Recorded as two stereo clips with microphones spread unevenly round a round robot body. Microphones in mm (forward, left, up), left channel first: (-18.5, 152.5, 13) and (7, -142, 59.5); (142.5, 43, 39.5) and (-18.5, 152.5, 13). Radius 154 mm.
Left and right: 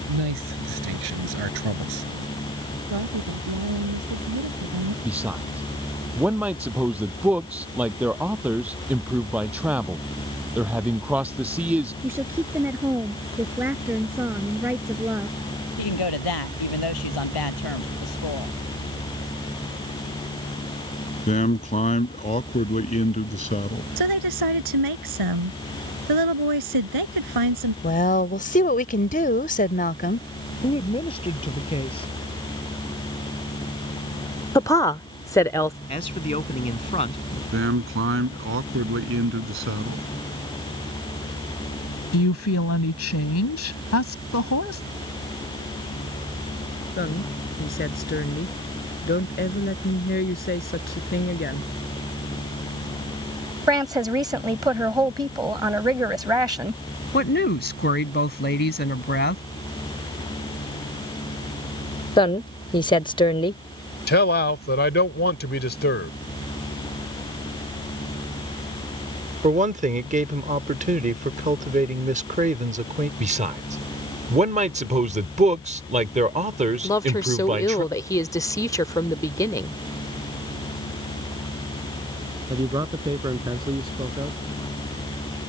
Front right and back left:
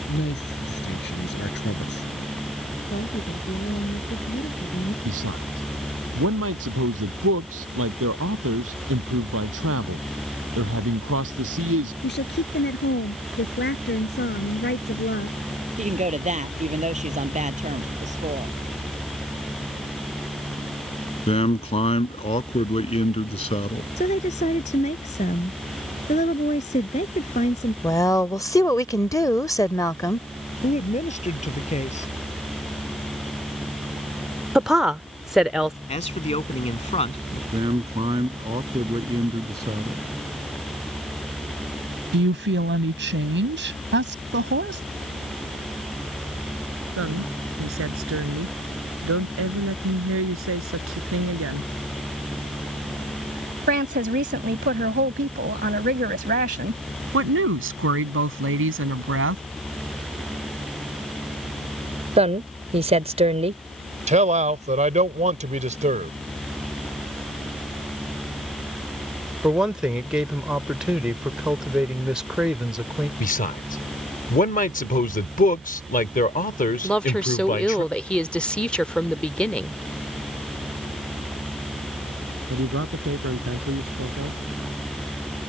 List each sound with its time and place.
0.1 s a man speaking: 90° right
2.9 s a woman speaking: 100° right
5.0 s a man speaking: 170° right
12.0 s a woman speaking: straight ahead
15.8 s a woman speaking: 90° left
21.3 s a man speaking: 25° left
24.0 s a woman speaking: 105° right
27.8 s a woman speaking: 45° left
30.6 s a woman speaking: 20° left
34.5 s a woman speaking: 90° left
35.9 s a man speaking: 25° left
37.5 s a man speaking: 140° right
42.1 s a woman speaking: 130° left
47.0 s a woman speaking: 155° left
53.7 s a woman speaking: 165° right
57.1 s a woman speaking: 150° left
62.2 s a woman speaking: 145° left
64.1 s a man speaking: 120° left
69.4 s a man speaking: 145° right
73.2 s a man speaking: 20° right
76.8 s a woman speaking: 65° left
82.5 s a man speaking: 165° right